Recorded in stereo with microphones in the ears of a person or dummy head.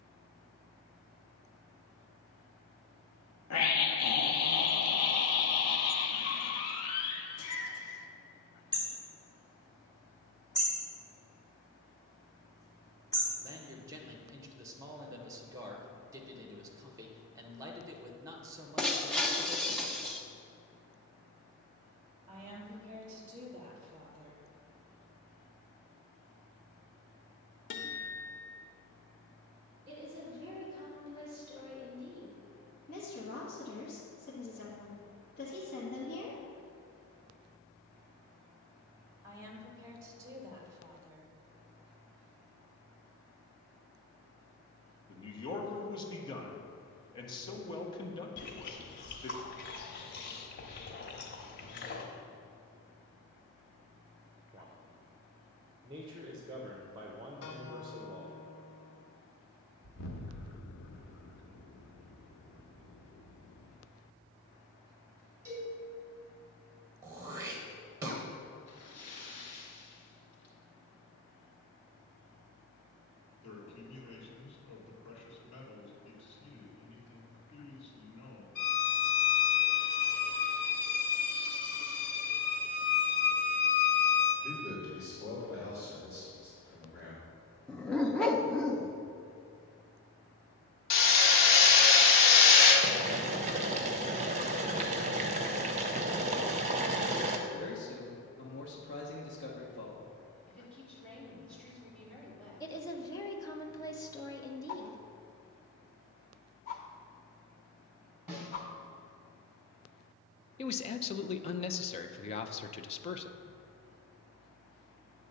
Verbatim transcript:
Lanyard gently pinched the small end of a cigar, dipped it into his coffee, and lighted it with not so much as a hesitation. I am prepared to do that, Father. It is a very commonplace story indeed. Mister Rossiter's, said Missus Ethel. Does he send them here? I am prepared to do that, Father. The New Yorker was begun, and so well conducted was it that... Nature is governed by one universal law. Their accumulations of the precious metals exceeded anything previously known. Too good to be spoiled by house servants, said Colonel Graham. Very soon, a more surprising discovery followed. If it keeps raining, the streets may be very wet. It is a very commonplace story indeed. It was absolutely unnecessary for the officer to disperse it.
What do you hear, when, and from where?
3.5 s a scream: 75° left (ahead or behind), 0.7 m
8.7 s hammering: 20° left (ahead or behind), 1.4 m
13.4 s a man speaking: 20° right (ahead or behind), 1.2 m
18.8 s breaking glass: centre (ahead or behind), 0.7 m
22.3 s a woman speaking: 35° right (ahead or behind), 2.5 m
27.7 s a guitar: 50° left (ahead or behind), 0.9 m
29.9 s a woman speaking: 30° right (ahead or behind), 3 m
32.9 s a woman speaking: 50° left (ahead or behind), 1.5 m
39.2 s a woman speaking: 20° right (ahead or behind), 1.5 m
45.1 s a man speaking: 25° left (ahead or behind), 1.3 m
48.4 s chewing: 45° left (ahead or behind), 1.2 m
54.5 s a man speaking: 30° right (ahead or behind), 0.9 m
57.4 s a guitar: 35° left (ahead or behind), 1.8 m
59.8 s an explosion: 60° left (ahead or behind), 1.3 m
65.5 s a cowbell: 20° right (ahead or behind), 3 m
67.0 s throat clearing: 20° right (ahead or behind), 1.3 m
68.7 s a splash: 35° left (ahead or behind), 2.5 m
73.4 s a man speaking: 30° left (ahead or behind), 2.5 m
78.5 s a violin: 45° left (ahead or behind), 1.9 m
84.4 s a man speaking: 15° left (ahead or behind), 3 m
87.7 s a dog barking: centre (ahead or behind), 0.5 m
90.9 s hammering: 55° left (ahead or behind), 2.5 m
92.8 s boiling: 35° right (ahead or behind), 0.6 m
97.5 s a man speaking: 60° left (ahead or behind), 1.2 m
100.5 s a woman speaking: 5° left (ahead or behind), 3 m
102.6 s a woman speaking: 15° left (ahead or behind), 1.0 m
104.7 s a whoosh: 40° left (ahead or behind), 0.8 m
108.3 s a snare drum: 15° right (ahead or behind), 3 m
110.6 s a man speaking: 30° left (ahead or behind), 0.6 m